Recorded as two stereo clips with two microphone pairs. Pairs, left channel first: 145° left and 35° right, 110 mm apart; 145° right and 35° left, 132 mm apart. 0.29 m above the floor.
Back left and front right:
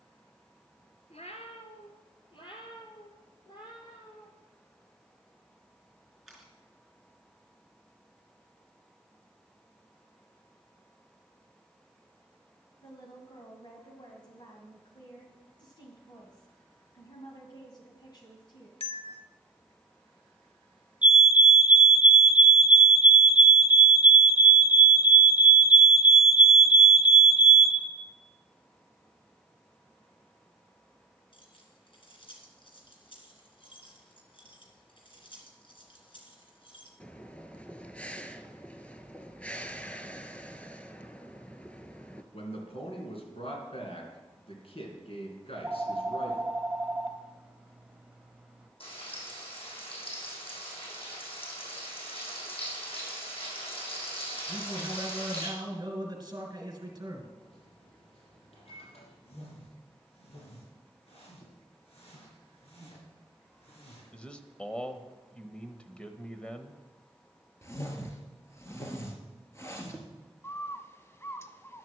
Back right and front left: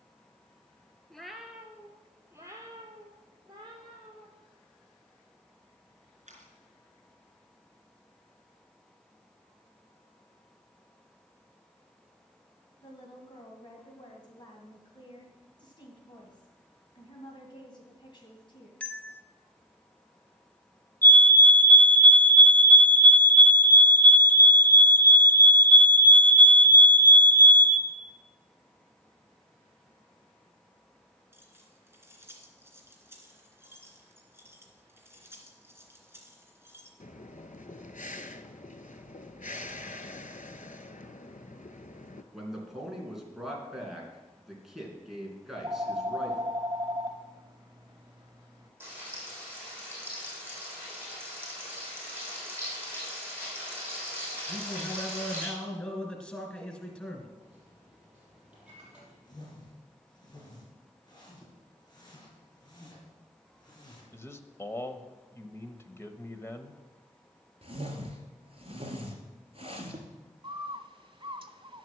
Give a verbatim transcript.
The little girl read the words aloud in a clear, distinct voice, and her mother gazed at the picture with tears. When the pony was brought back, the kid gave Geis his rifle. People, however, now know that Sokka is returned. Is this all you mean to give me then?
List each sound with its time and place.
1.1 s a cat meowing: 130° left, 1.4 m; by 4.3 s 90° left, 4 m
6.3 s a camera shutter: 55° left, 3.5 m
12.8 s a woman speaking: 175° left, 2 m
18.8 s a bell: 140° left, 0.8 m
21.0 s a fire alarm: 150° left, 3 m
31.3 s keys jangling: 110° left, 2 m
37.0 s breathing: 140° right, 0.8 m
42.3 s a man speaking: 125° left, 3.5 m
45.5 s a phone ringing: 35° left, 1.0 m
48.8 s frying: 110° left, 5.5 m
54.5 s a man speaking: 75° right, 1.9 m
57.4 s a microwave: 120° left, 6 m
59.2 s a whoosh: 160° left, 5 m
64.1 s a man speaking: 160° right, 0.9 m
67.6 s a whoosh: 80° left, 2 m
70.4 s a bird: 80° left, 0.9 m